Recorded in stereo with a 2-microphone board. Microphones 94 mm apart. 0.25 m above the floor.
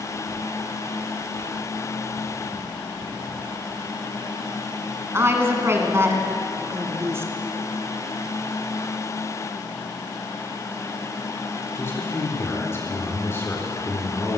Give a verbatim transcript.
I was afraid of that. Just a few yards beyond the circle,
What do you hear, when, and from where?
5.1 s a woman speaking: 30° right (ahead or behind), 1.9 m
11.8 s a man speaking: 30° left (ahead or behind), 3.5 m